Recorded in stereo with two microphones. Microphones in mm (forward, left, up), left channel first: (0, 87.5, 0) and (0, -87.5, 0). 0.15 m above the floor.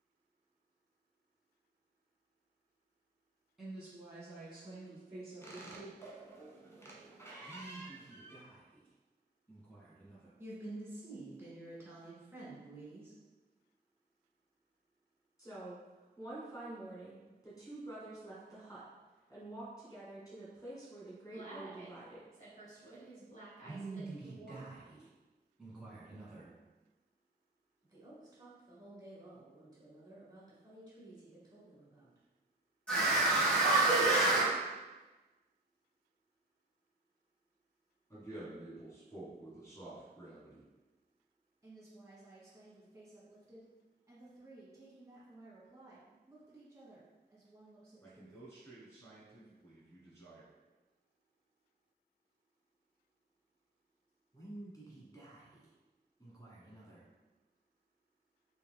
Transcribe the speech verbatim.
In this wise I exclaimed with face uplifted. When did he die? Inquired another. You've been deceived in your Italian friend, Louise. So, one fine morning, the two brothers left the hut and walked together to the place where the great road divided. Said Hurst with his black eyes. When did he die? Inquired another. The oaks talked the whole day long, one to another, about the funny trees he had told them about. Again, Mabel spoke with a soft gravity. In this wise I exclaimed with face uplifted, and the three, taking that for my reply, looked at each other as one looks at I can illustrate it scientifically if you desire. When did he die? Inquired another.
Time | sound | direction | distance
3.6 | a woman speaking | centre (ahead or behind) | 1.3 m
5.4 | a squeak | 15° left (ahead or behind) | 0.8 m
7.4 | a man speaking | 10° left (ahead or behind) | 1.9 m
10.4 | a woman speaking | 15° right (ahead or behind) | 1.4 m
15.4 | a woman speaking | 20° left (ahead or behind) | 1.6 m
21.3 | a woman speaking | 55° left (ahead or behind) | 2.0 m
23.6 | a man speaking | 5° right (ahead or behind) | 1.6 m
27.8 | a woman speaking | 25° right (ahead or behind) | 1.6 m
32.9 | a scream | 5° left (ahead or behind) | 1.6 m
38.1 | a man speaking | 20° left (ahead or behind) | 1.6 m
41.6 | a woman speaking | 20° right (ahead or behind) | 1.6 m
48.0 | a man speaking | 15° left (ahead or behind) | 1.6 m
54.3 | a man speaking | 20° left (ahead or behind) | 1.2 m